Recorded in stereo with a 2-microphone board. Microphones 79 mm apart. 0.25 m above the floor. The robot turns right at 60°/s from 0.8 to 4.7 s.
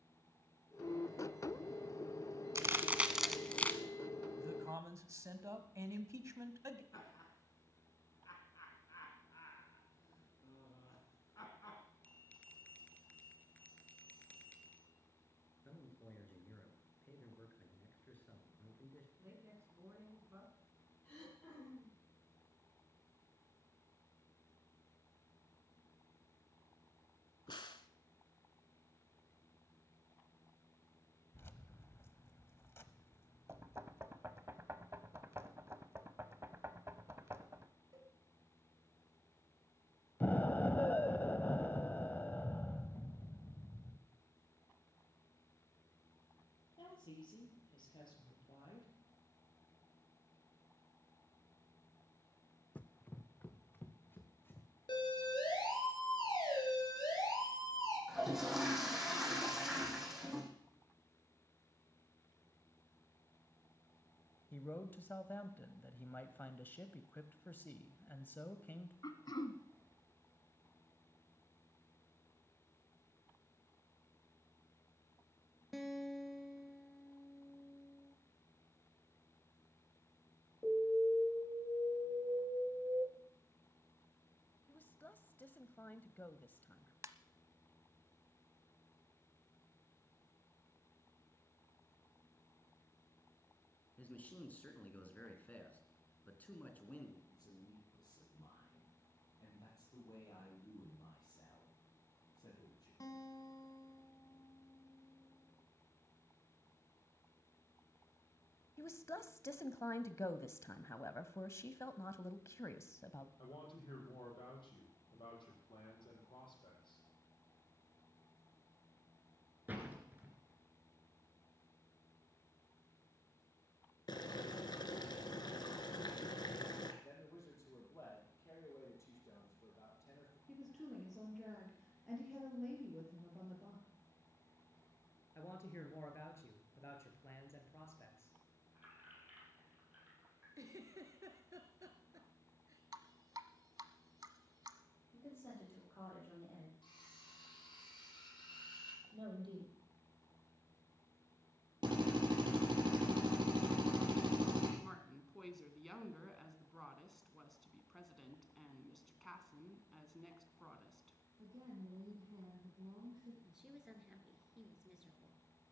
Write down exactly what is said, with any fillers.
The Commons sent up an impeachment again. Some employers in Europe pay their workmen an extra sum on condition. Late next morning, but that's easy, his cousin replied. He rode to Southampton that he might find a ship equipped for sea, and so came to He was less disinclined to go this time. His machine certainly goes very fast, but too much wind is a weakness of mine, and that's the way I ruin myself, said old Jim. He was less disinclined to go this time, however, for she felt not a little curious about... I want to hear more about you, about your plans and prospects. Who were bled carry away the two stones for about ten or fifteen. He was tooling his own drag, and he had a lady with him upon the bar. I want to hear more about you, about your plans and prospects. He consented to a cottage on the edge. No, indeed. Martin Poyser the younger, as the broadest, was to be president, and Mister Casson as next broadest. Again, Maid Hand had long since... She was unhappy. He was miserable.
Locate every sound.
2.5 s a crack: 40° right (ahead or behind), 1.0 m; by 3.8 s 30° left (ahead or behind), 1.0 m
4.4 s a man speaking: 35° right (ahead or behind), 1.3 m; by 6.8 s 40° right (ahead or behind), 1.3 m
6.9 s laughter: 45° left (ahead or behind), 3 m
12.0 s a bell: 20° left (ahead or behind), 1.2 m
15.7 s a man speaking: 20° left (ahead or behind), 4 m
19.2 s a woman speaking: 35° right (ahead or behind), 3 m
21.0 s throat clearing: 20° left (ahead or behind), 9.5 m
27.5 s a crack: 80° left, 0.8 m
31.3 s keys jangling: 30° left (ahead or behind), 0.9 m
33.5 s knocking: 35° right (ahead or behind), 0.9 m
37.9 s a cowbell: 45° right (ahead or behind), 1.6 m
40.2 s an explosion: 25° left (ahead or behind), 0.9 m
46.8 s a woman speaking: 70° left (ahead or behind), 7 m
52.8 s running footsteps: 15° left (ahead or behind), 0.7 m; by 54.7 s 25° left (ahead or behind), 2.5 m
54.9 s a siren: 75° left (ahead or behind), 4.5 m; by 58.0 s 50° left (ahead or behind), 6 m
58.1 s a toilet flushing: 5° right (ahead or behind), 3.5 m
64.5 s a man speaking: 25° left (ahead or behind), 1.0 m
69.0 s throat clearing: 60° left (ahead or behind), 1.4 m
75.7 s a guitar: centre (ahead or behind), 1.7 m
80.6 s an alarm: 5° left (ahead or behind), 9.5 m
84.7 s a woman speaking: 25° left (ahead or behind), 1.0 m
87.0 s a ringtone: 40° right (ahead or behind), 0.8 m
94.0 s a man speaking: 20° left (ahead or behind), 3 m
97.3 s a man speaking: 55° left (ahead or behind), 8 m
103.0 s a guitar: 50° left (ahead or behind), 2 m
108.8 s a woman speaking: 35° left (ahead or behind), 1.1 m
113.4 s a man speaking: 80° left, 7.5 m
119.7 s a door slam: 20° right (ahead or behind), 3 m
124.1 s boiling: 65° left (ahead or behind), 1.7 m
127.0 s a man speaking: 35° left (ahead or behind), 6 m
130.5 s a woman speaking: centre (ahead or behind), 5 m
135.3 s a man speaking: 35° left (ahead or behind), 3.5 m
138.8 s keys jangling: 20° right (ahead or behind), 6 m
140.6 s a giggle: 45° right (ahead or behind), 1.9 m
142.9 s dripping: 55° right (ahead or behind), 1.1 m
145.1 s a woman speaking: 30° left (ahead or behind), 8.5 m
146.8 s cutlery clinking: 75° left (ahead or behind), 4.5 m
149.0 s a woman speaking: 70° right (ahead or behind), 6 m
151.8 s a drill: 75° right (ahead or behind), 6 m
154.8 s a woman speaking: centre (ahead or behind), 2.5 m
161.4 s a woman speaking: 55° right (ahead or behind), 3.5 m
163.4 s a woman speaking: 10° right (ahead or behind), 3.5 m